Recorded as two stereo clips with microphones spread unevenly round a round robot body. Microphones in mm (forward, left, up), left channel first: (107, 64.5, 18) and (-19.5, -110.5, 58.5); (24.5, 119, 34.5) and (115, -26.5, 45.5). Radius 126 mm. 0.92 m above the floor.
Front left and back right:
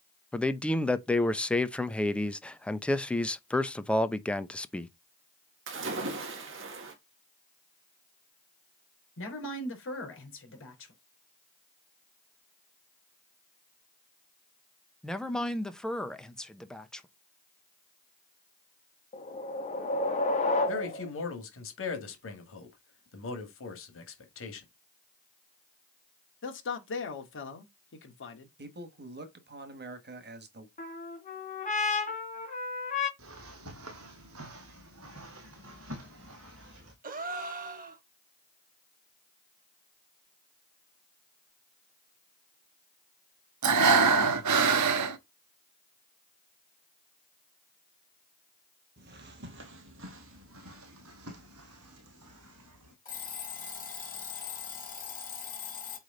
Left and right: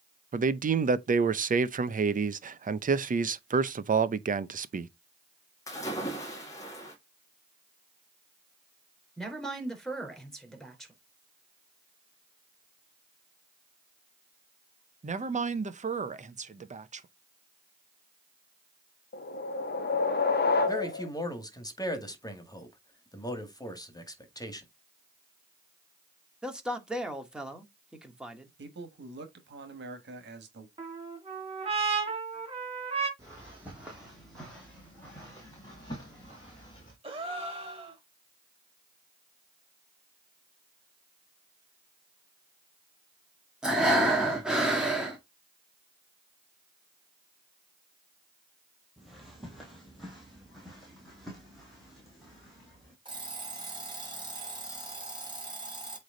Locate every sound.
0.3 s a man speaking: 25° right, 0.7 m
5.7 s a splash: 165° right, 1.8 m
9.2 s a woman speaking: 35° left, 4 m
15.0 s a woman speaking: 20° right, 1.0 m
19.1 s a whoosh: 110° left, 1.2 m
20.7 s a man speaking: 55° left, 2.0 m
26.4 s a man speaking: 30° left, 1.9 m
28.6 s a man speaking: 80° right, 1.6 m
30.8 s a trumpet: 5° right, 2.5 m
33.2 s footsteps: 135° right, 2 m; by 36.9 s 170° right, 3.5 m
37.0 s a gasp: 115° right, 0.8 m
43.6 s breathing: 145° right, 0.8 m
49.0 s footsteps: 145° right, 1.3 m; by 53.0 s 150° right, 3 m
53.0 s an alarm clock: 5° left, 4 m